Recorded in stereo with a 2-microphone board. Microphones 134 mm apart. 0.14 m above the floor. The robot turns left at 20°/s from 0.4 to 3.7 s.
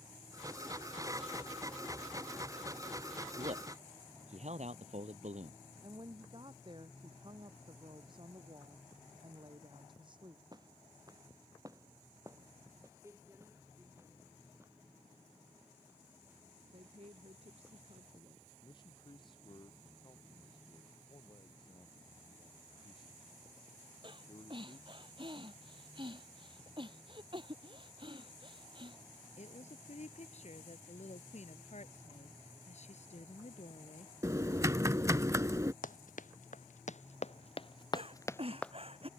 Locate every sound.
3.4 s a man speaking: 50° right (ahead or behind); by 5.6 s 60° right (ahead or behind)
5.8 s a woman speaking: 35° right (ahead or behind)
10.5 s footsteps: 30° right (ahead or behind); by 17.7 s 10° right (ahead or behind)
16.7 s a woman speaking: 55° right (ahead or behind)
18.6 s a man speaking: 35° left (ahead or behind)
24.0 s breathing: 40° right (ahead or behind)
29.4 s a woman speaking: 60° left (ahead or behind)
34.2 s typing on a keyboard: 25° right (ahead or behind)
35.8 s running footsteps: 75° left (ahead or behind); by 38.7 s 5° left (ahead or behind)
38.0 s breathing: 45° right (ahead or behind)